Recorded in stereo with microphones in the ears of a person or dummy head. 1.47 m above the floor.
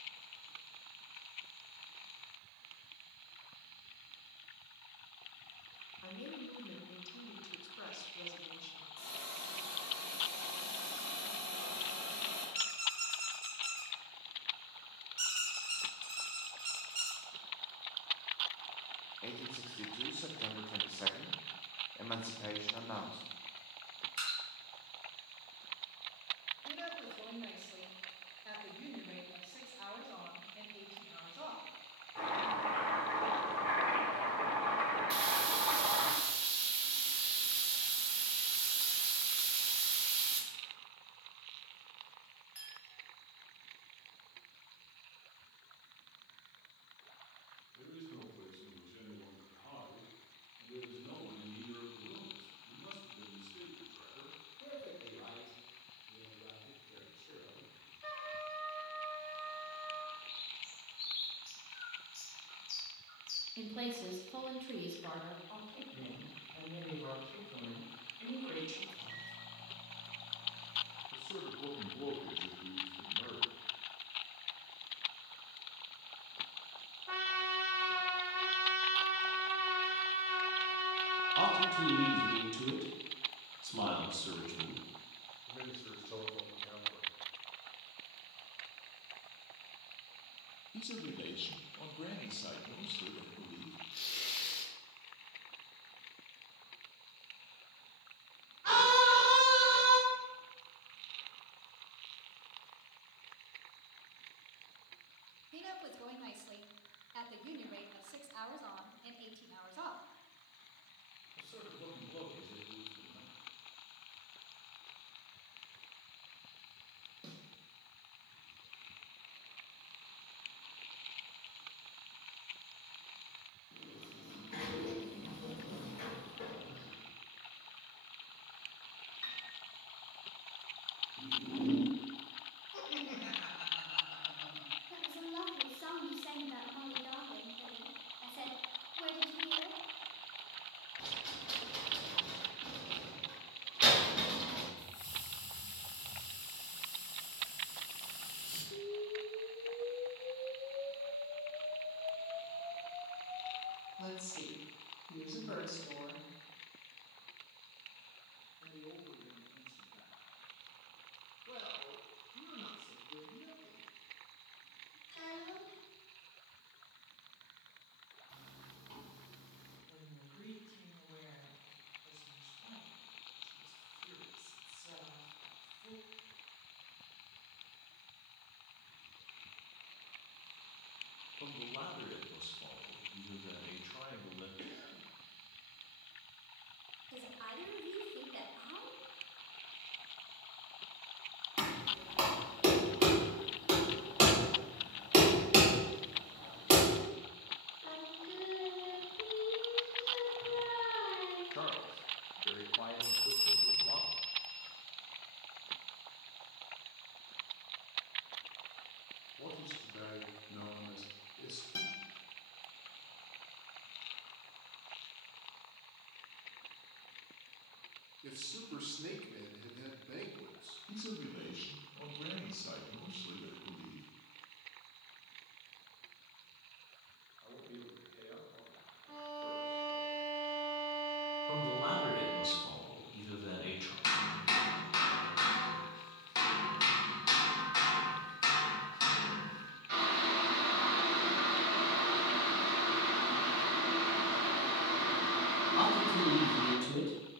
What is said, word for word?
I made a movement intended to express resignation. eighteen sixty-two, September twenty-second, Emancipation announced. Dinner was going nicely. At the union rate of six hours on and eighteen hours off. There is no place in which anyone could hide, and there is no one in either of the rooms. You must have been mistaken, Trevor. Perfectly right. You're right, very true. In places, fallen trees gather on picnic, and many are children in great chicken. The sort of broken blockage is used in murder. Ought to leave me to it? Smiled Sir Richmond. The minister's telephone camera. He's a relation on Granny's side, mostly, I believe. Cleanup was going nicely, at the union rate of six hours on and eighteen hours off. What sort of looking bloke is it used to know? That was a lovely song you sang about Molly Darling, Billy. I said, where did you hear it? Let's see. Here's a bird score. And the older one answered back. Well, you're not so good looking. Um. When Marie came aware as she was playing, she was furious and set off full. From the ladder it was followed, you heard a triangle lifted. Does either of you think that I? Charles, very quiet and twisting his mouth. What is today known as Islam? If Super Snake Man had had banquets. He's a relation on Granny's side, mostly, I believe. I won't be able to pay up on that. From the ladder it must follow, either that a trunk. I'll leave you to it.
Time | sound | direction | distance
6.0 | a woman speaking | 75° left (ahead or behind) | 0.7 m
9.0 | a hiss | 50° left (ahead or behind) | 2 m
12.6 | a squeak | 25° right (ahead or behind) | 1.1 m
19.2 | a man speaking | 10° left (ahead or behind) | 0.7 m
24.2 | dripping | 25° right (ahead or behind) | 0.8 m
26.6 | a woman speaking | 5° right (ahead or behind) | 1.1 m
32.1 | chopping | 5° right (ahead or behind) | 0.9 m
35.1 | frying | 30° right (ahead or behind) | 0.8 m
42.5 | a clink | 5° right (ahead or behind) | 0.6 m
47.7 | a man speaking | 45° right (ahead or behind) | 1.8 m
54.6 | a man speaking | 55° left (ahead or behind) | 1.8 m
58.0 | a trumpet | 5° left (ahead or behind) | 1.1 m
60.3 | a bird | 50° left (ahead or behind) | 0.8 m
63.6 | a woman speaking | 10° right (ahead or behind) | 1.0 m
65.5 | a woman speaking | 45° right (ahead or behind) | 2.5 m
68.9 | a microwave | 5° left (ahead or behind) | 1.5 m
71.1 | a man speaking | 25° left (ahead or behind) | 0.5 m
77.1 | a trumpet | 10° right (ahead or behind) | 0.6 m
81.4 | a man speaking | 70° right (ahead or behind) | 0.9 m
85.5 | a man speaking | 10° left (ahead or behind) | 1.2 m
90.7 | a man speaking | 35° left (ahead or behind) | 0.6 m
93.9 | tearing paper | 30° left (ahead or behind) | 0.9 m
98.6 | a scream | 45° right (ahead or behind) | 2 m
105.5 | a woman speaking | 60° right (ahead or behind) | 0.6 m
111.4 | a man speaking | 5° left (ahead or behind) | 1.3 m
117.2 | a snare drum | 20° right (ahead or behind) | 1.1 m
123.7 | a sliding door | 45° left (ahead or behind) | 0.8 m
129.2 | a piano | 15° left (ahead or behind) | 0.7 m
131.2 | a whoosh | 10° left (ahead or behind) | 1.4 m
132.7 | laughter | 70° left (ahead or behind) | 1.0 m
134.9 | a woman speaking | 5° left (ahead or behind) | 1.0 m
141.0 | a rattle | 5° right (ahead or behind) | 1.0 m
144.8 | a hiss | 40° left (ahead or behind) | 1.6 m
148.7 | an explosion | 85° left | 0.8 m
154.0 | a woman speaking | 65° left (ahead or behind) | 1.6 m
158.6 | a woman speaking | 50° left (ahead or behind) | 0.9 m
165.1 | a child speaking | 55° left (ahead or behind) | 2 m
168.3 | a zipper | 15° right (ahead or behind) | 2.5 m
169.9 | a woman speaking | 60° left (ahead or behind) | 1.8 m
181.4 | a man speaking | 40° left (ahead or behind) | 0.7 m
184.6 | a cough | 50° right (ahead or behind) | 0.8 m
187.1 | a woman speaking | 60° right (ahead or behind) | 0.7 m
191.6 | knocking | 30° right (ahead or behind) | 1.6 m
197.8 | singing | 45° left (ahead or behind) | 0.8 m
201.5 | a man speaking | 60° left (ahead or behind) | 0.5 m
203.0 | a bell | 35° right (ahead or behind) | 2 m
209.4 | a man speaking | 80° left | 0.7 m
211.8 | a guitar | 20° left (ahead or behind) | 0.9 m
218.2 | a man speaking | 40° right (ahead or behind) | 0.6 m
220.9 | a man speaking | 50° left (ahead or behind) | 1.1 m
227.4 | a man speaking | 10° right (ahead or behind) | 1.2 m
229.1 | a violin | 20° right (ahead or behind) | 0.7 m
231.5 | a man speaking | 60° left (ahead or behind) | 1.5 m
234.0 | hammering | 25° left (ahead or behind) | 0.6 m
239.9 | boiling | 50° right (ahead or behind) | 1.8 m
245.8 | a man speaking | 60° left (ahead or behind) | 2 m